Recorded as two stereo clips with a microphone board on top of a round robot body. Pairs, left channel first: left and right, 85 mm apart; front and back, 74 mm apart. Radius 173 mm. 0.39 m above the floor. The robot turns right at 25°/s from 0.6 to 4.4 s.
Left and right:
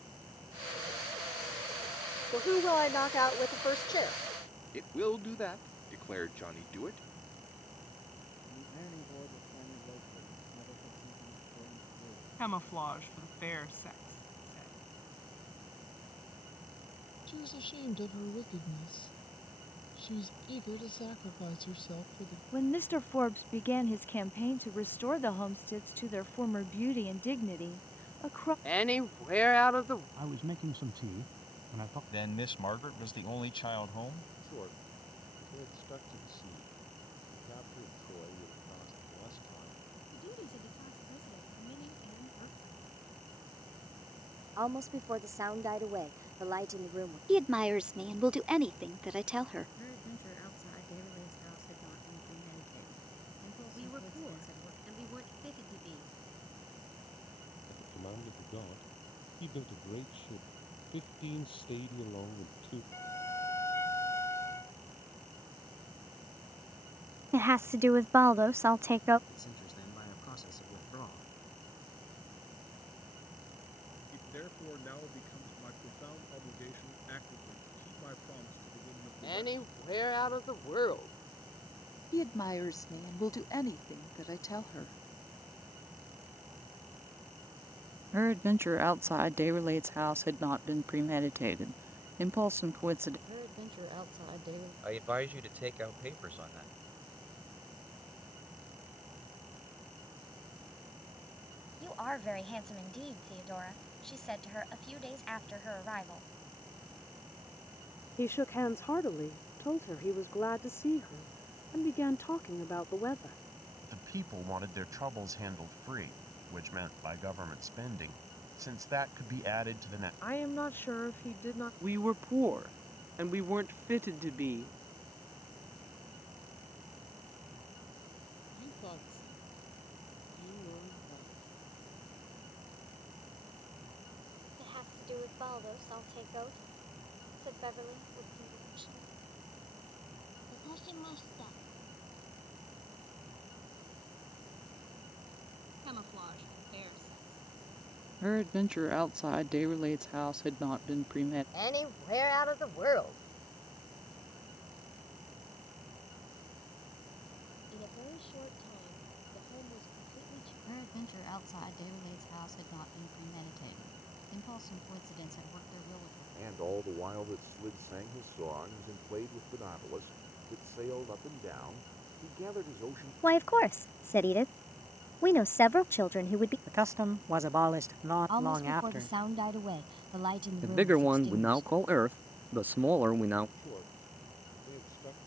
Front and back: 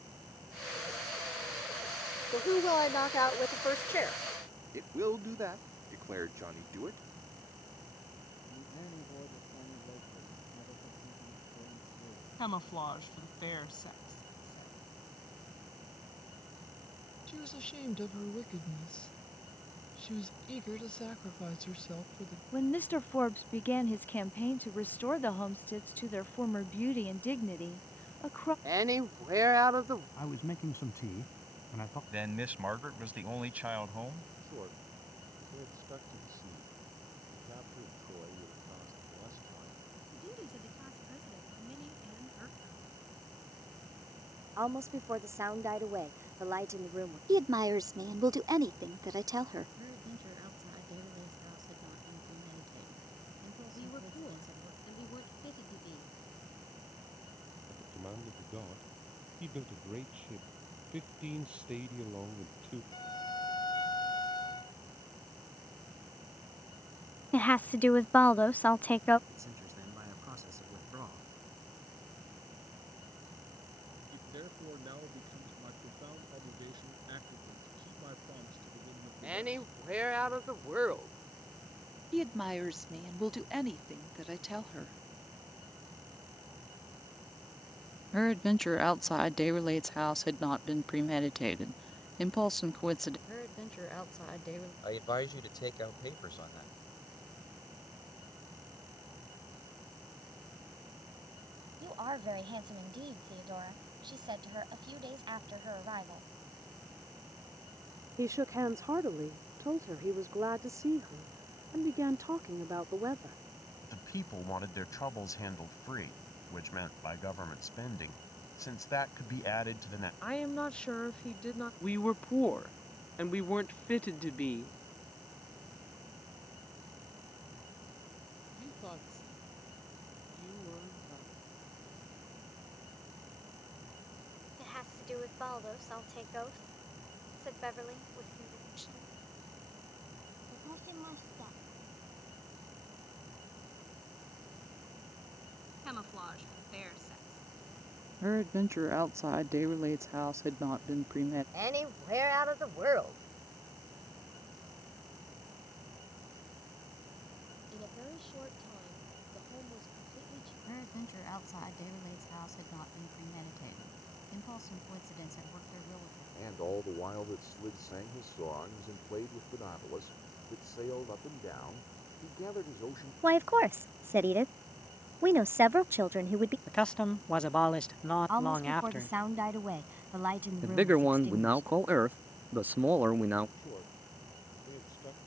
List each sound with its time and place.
2.3 s a woman speaking: 20° left; by 4.2 s 65° left
4.7 s a man speaking: 155° left
8.5 s a man speaking: 35° left
12.4 s a woman speaking: 20° left
17.3 s a woman speaking: 80° left
22.5 s a woman speaking: 45° left
28.6 s a woman speaking: 160° left
30.2 s a man speaking: 50° right
32.1 s a man speaking: 110° left
34.4 s a man speaking: 135° left
40.1 s a woman speaking: 100° left
44.6 s a woman speaking: 135° right
47.3 s a woman speaking: 170° right
49.8 s a woman speaking: 150° left
53.7 s a woman speaking: 10° right
57.7 s a man speaking: 105° left
62.9 s a violin: 30° left
67.3 s a woman speaking: 55° right
69.3 s a man speaking: 130° left
74.1 s a man speaking: 155° left
79.2 s a woman speaking: 110° left
82.1 s a woman speaking: 95° left
88.1 s a woman speaking: 85° right
93.3 s a woman speaking: 80° right
94.8 s a man speaking: 20° right
101.8 s a woman speaking: 175° left
108.2 s a woman speaking: 145° left
113.8 s a man speaking: 40° right
120.2 s a woman speaking: 60° left
121.8 s a woman speaking: 55° right
128.5 s a woman speaking: 85° left
134.6 s a woman speaking: 90° right
140.5 s a woman speaking: 120° left
145.8 s a woman speaking: 95° right
148.2 s a woman speaking: 165° right
151.5 s a woman speaking: 135° left
157.7 s a woman speaking: 90° left
160.7 s a woman speaking: 50° left
166.3 s a man speaking: 35° right
173.2 s a woman speaking: 140° left
176.7 s a man speaking: 70° right
178.3 s a woman speaking: 115° right
180.6 s a man speaking: 140° right
183.6 s a man speaking: 40° left